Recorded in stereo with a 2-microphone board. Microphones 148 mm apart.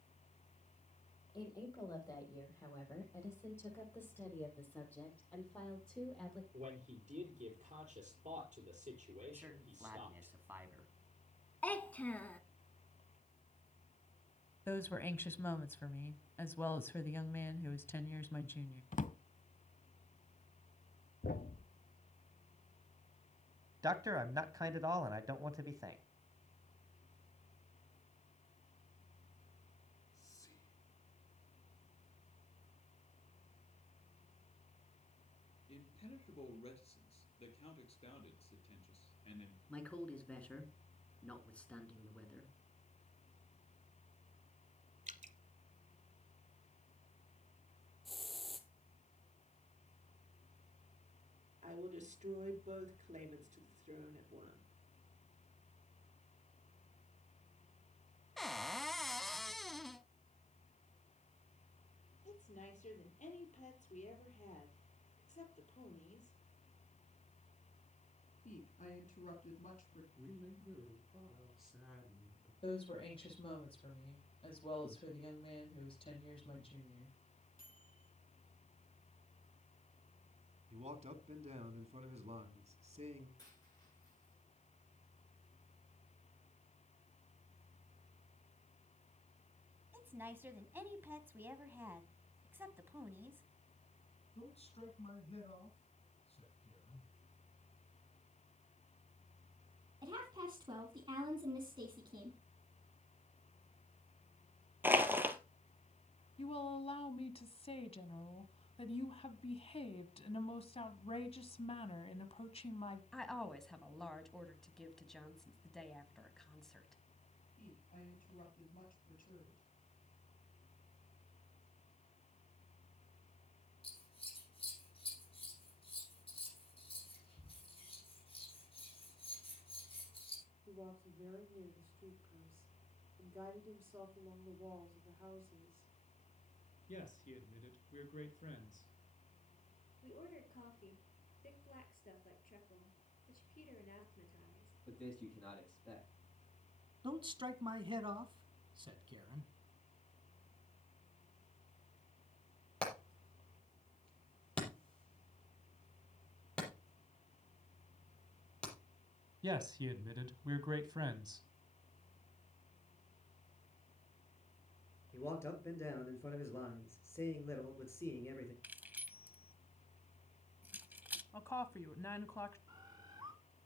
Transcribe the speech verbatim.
In April of that year, however, Edison took up the study of the subject and filed two applications. When he did give conscious thought to the situation, he flatness stopped. Of fiber. Ecta. Those were anxious moments for me, as well as for the young man who was ten years my junior. Doctor, I'm not kind at all, and I don't want to be thanked. Impenetrable reticence, the Count expounded, sententious, and in... My cold is better, notwithstanding the weather. I will destroy both claimants to the throne at once. It's nicer than any pets we ever had, except the ponies. Pete, I interrupted much for remember while sad. Those were anxious moments for me, as well as for the young man who was ten years my junior. He walked up and down in front of his lines, saying, It's nicer than any pets we ever had, except the ponies. Don't strike my head off, said Pierre. At half past twelve, the Allens and Miss Stacy came. You will allow me to say, General, that you have behaved in a most outrageous manner in approaching my... I always have a large order to give to Johnson's the day after a concert. Pete, I interrupted much perturbed. He walked very near the street posts and guided himself along the walls of the houses. Yes, he admitted, we are great friends. We ordered coffee, thick black stuff like truffle, which Peter anathematized. But this you cannot expect. Don't strike my head off, said Karen. Yes, he admitted, we are great friends. He walked up and down in front of his lines, saying little but seeing everything. I'll call for you at nine o'clock.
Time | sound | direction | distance
1.3 | a woman speaking | 25° left (ahead or behind) | 8 m
6.5 | a man speaking | 45° right (ahead or behind) | 5 m
9.3 | a man speaking | 15° right (ahead or behind) | 2 m
11.6 | a child speaking | 10° left (ahead or behind) | 1.1 m
14.7 | a woman speaking | 15° left (ahead or behind) | 1.0 m
18.9 | a drawer | 60° left (ahead or behind) | 0.5 m
21.2 | a thud | 80° left | 0.8 m
23.8 | a man speaking | 25° right (ahead or behind) | 1.1 m
30.1 | whispering | 25° left (ahead or behind) | 3.5 m
35.7 | a man speaking | 45° left (ahead or behind) | 4 m
39.7 | a man speaking | 10° left (ahead or behind) | 3 m
45.1 | dripping | 55° right (ahead or behind) | 0.9 m
48.0 | a hiss | centre (ahead or behind) | 1.5 m
51.6 | a woman speaking | 55° right (ahead or behind) | 4 m
58.4 | a cupboard door | centre (ahead or behind) | 0.6 m
62.2 | a woman speaking | 55° left (ahead or behind) | 5.5 m
68.5 | a woman speaking | 60° left (ahead or behind) | 2.5 m
70.2 | a woman speaking | centre (ahead or behind) | 3 m
72.6 | a woman speaking | 40° left (ahead or behind) | 9 m
77.6 | a microwave | 70° left (ahead or behind) | 4.5 m
80.7 | a man speaking | 50° right (ahead or behind) | 2 m
83.4 | a dropped coin | 25° left (ahead or behind) | 5.5 m
89.9 | a woman speaking | 15° right (ahead or behind) | 1.4 m
94.3 | a man speaking | 45° left (ahead or behind) | 10 m
100.0 | a woman speaking | 30° right (ahead or behind) | 2.5 m
104.8 | crushing | 15° right (ahead or behind) | 1.6 m
106.4 | a woman speaking | 45° left (ahead or behind) | 1.4 m
113.1 | a woman speaking | 5° left (ahead or behind) | 1.6 m
117.6 | a woman speaking | 75° left (ahead or behind) | 6 m
123.8 | scissors | 40° left (ahead or behind) | 5.5 m
130.7 | a woman speaking | 15° right (ahead or behind) | 5.5 m
136.9 | a man speaking | 60° left (ahead or behind) | 3 m
140.0 | a woman speaking | 70° left (ahead or behind) | 5 m
144.9 | a man speaking | 10° left (ahead or behind) | 8 m
147.0 | a man speaking | 35° right (ahead or behind) | 1.6 m
152.8 | hammering | 10° left (ahead or behind) | 6.5 m
159.4 | a man speaking | 30° right (ahead or behind) | 1.1 m
165.1 | a man speaking | 20° left (ahead or behind) | 4.5 m
168.6 | keys jangling | 10° right (ahead or behind) | 0.6 m
171.3 | a woman speaking | 20° left (ahead or behind) | 1.1 m
172.7 | a bird | 25° right (ahead or behind) | 2.5 m